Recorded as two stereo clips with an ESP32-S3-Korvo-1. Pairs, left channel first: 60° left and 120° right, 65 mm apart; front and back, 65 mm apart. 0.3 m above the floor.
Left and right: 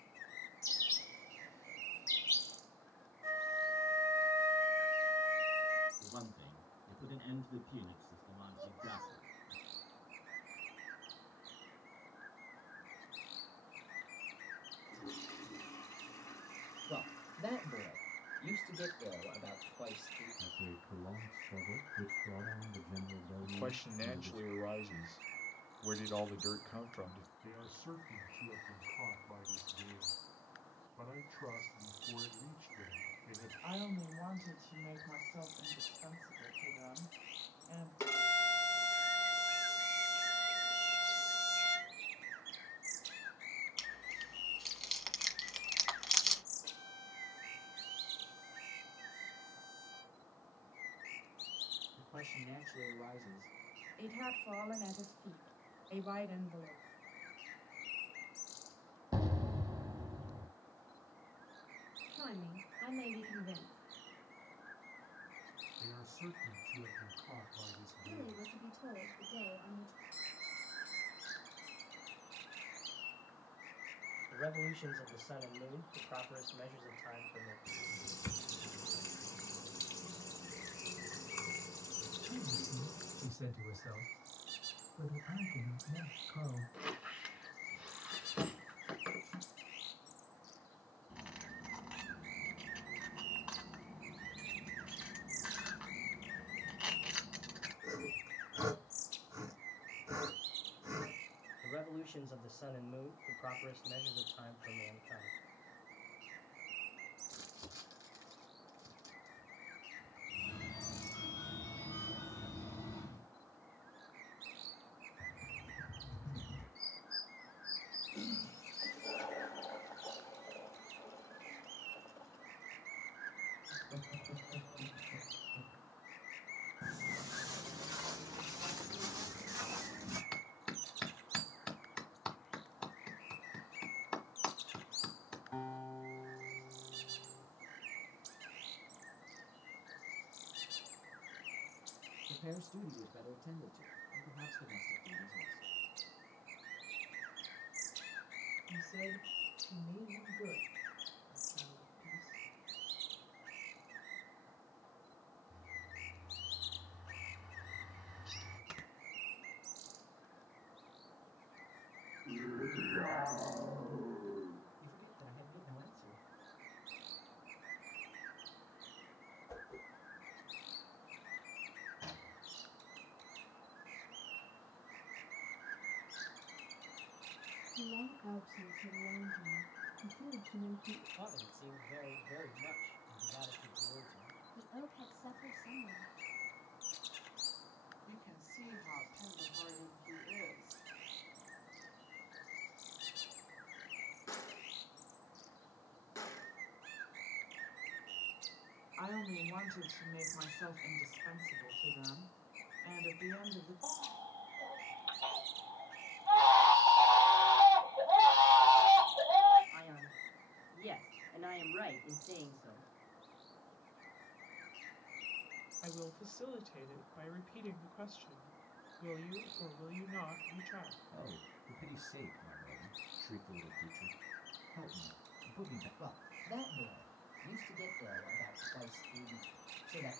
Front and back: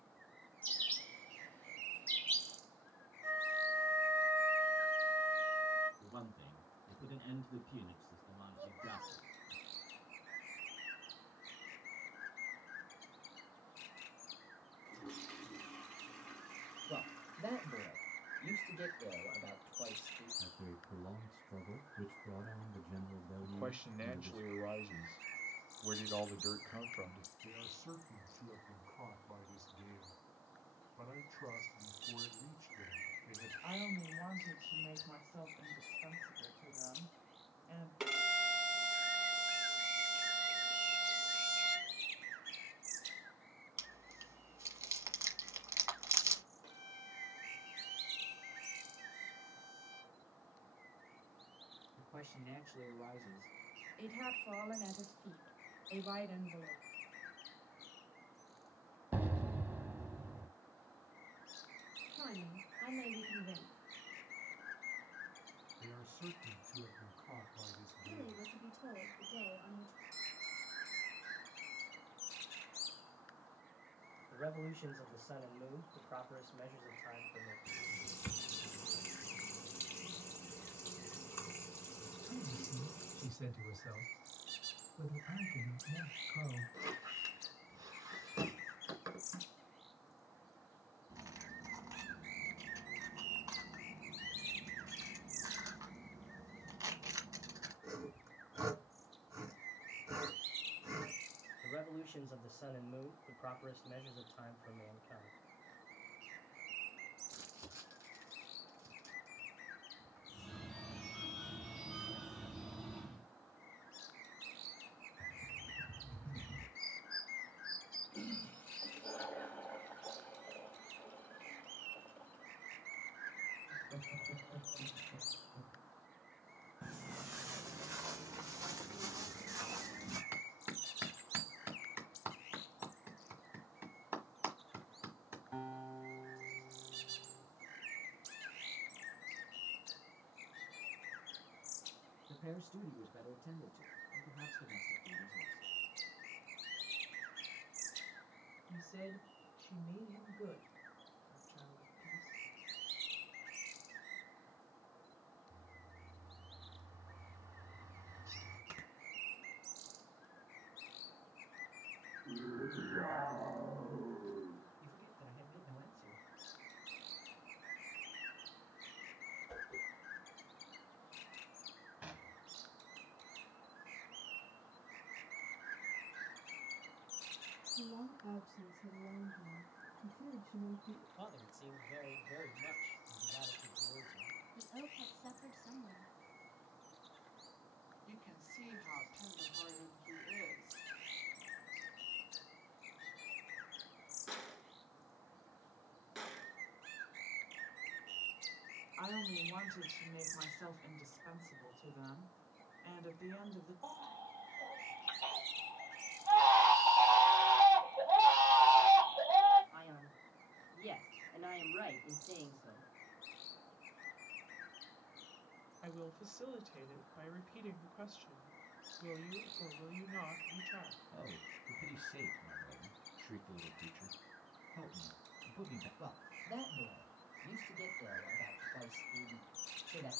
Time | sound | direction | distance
0.6 | a bird | 55° left | 1.2 m
3.2 | a flute | 135° right | 1.1 m
6.0 | a man speaking | 155° right | 4.5 m
8.6 | a child speaking | 125° right | 1.3 m
14.8 | a toilet flushing | 75° left | 2.5 m
16.9 | a man speaking | 170° right | 1.0 m
20.4 | a man speaking | 100° right | 1.5 m
23.4 | a man speaking | 145° left | 0.9 m
27.4 | a man speaking | straight behind | 2.5 m
33.6 | a woman speaking | 130° right | 1.4 m
38.0 | a violin | 95° left | 1.3 m
43.8 | chewing | 145° left | 1.1 m
46.6 | a violin | 160° right | 3 m
52.0 | a man speaking | 135° right | 2.5 m
54.0 | a woman speaking | 130° right | 1.4 m
59.1 | an explosion | 125° right | 0.7 m
62.1 | a woman speaking | 150° right | 1.5 m
65.8 | a man speaking | 130° right | 1.9 m
68.0 | a woman speaking | 145° right | 3 m
70.1 | a doorbell | 175° right | 3 m
74.3 | a man speaking | 165° left | 1.1 m
77.7 | a running tap | 50° left | 1.9 m
82.3 | a man speaking | 155° right | 4 m
86.7 | a squeak | 170° left | 1.9 m
91.1 | cutlery clinking | 170° left | 1.2 m
97.8 | sawing | 150° right | 3.5 m
101.6 | a man speaking | 20° left | 1.0 m
107.2 | crumpling | 140° right | 3 m
110.3 | a phone ringing | 90° left | 2.5 m
115.2 | a rattle | 60° left | 1.0 m
116.8 | a bird | 150° right | 4 m
118.1 | a toilet flushing | 55° left | 0.7 m
123.7 | laughter | 165° right | 2.5 m
126.8 | footsteps | 110° right | 1.2 m
130.3 | a clap | 135° left | 1.7 m
135.5 | a guitar | 125° left | 1.8 m
142.3 | a man speaking | 120° right | 3 m
148.7 | a woman speaking | 45° left | 1.9 m
155.5 | a bird | 160° left | 1.6 m
158.7 | snoring | 170° left | 0.8 m
162.2 | a scream | 150° right | 4 m
164.8 | a man speaking | 140° right | 4 m
169.5 | a whoosh | 85° left | 2.5 m
172.0 | knocking | 115° right | 1.0 m
177.8 | a woman speaking | 165° right | 1.7 m
181.2 | a man speaking | 90° right | 1.2 m
184.6 | a woman speaking | 80° left | 1.8 m
188.1 | a woman speaking | 90° left | 2.5 m
194.3 | a gunshot | 95° left | 1.2 m
199.0 | a woman speaking | 145° right | 2.5 m
203.8 | a baby crying | 135° right | 3.5 m
209.7 | a man speaking | 155° right | 2.5 m
215.8 | a woman speaking | 115° left | 1.3 m
221.1 | a man speaking | 120° right | 2 m
226.0 | a man speaking | 150° right | 4 m